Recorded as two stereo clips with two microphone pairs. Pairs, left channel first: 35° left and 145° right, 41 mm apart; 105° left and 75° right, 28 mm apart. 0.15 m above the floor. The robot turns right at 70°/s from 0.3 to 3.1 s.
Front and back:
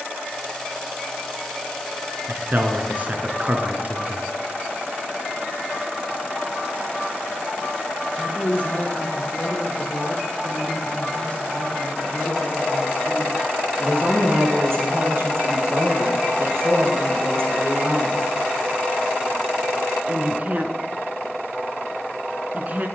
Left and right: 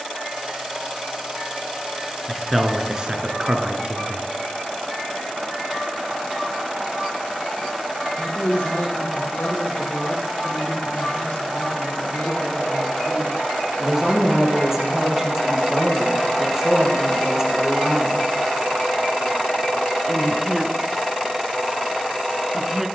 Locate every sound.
2.3 s a man speaking: 170° right, 1.7 m; by 4.2 s 115° right, 1.7 m
8.2 s a woman speaking: 85° left, 4 m
13.8 s a woman speaking: 145° right, 4 m
20.1 s a woman speaking: 145° right, 1.4 m